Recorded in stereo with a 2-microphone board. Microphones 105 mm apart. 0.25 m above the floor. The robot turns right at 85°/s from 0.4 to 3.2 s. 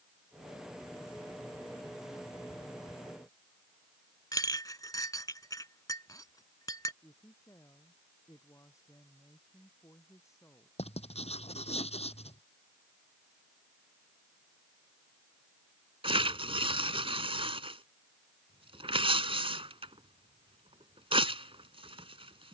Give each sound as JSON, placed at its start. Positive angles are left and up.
{"t": 4.3, "sound": "a clink", "side_deg": 35}
{"t": 7.0, "sound": "a woman speaking", "side_deg": 30}
{"t": 10.8, "sound": "writing", "side_deg": 85}
{"t": 16.0, "sound": "tearing paper", "side_deg": -60}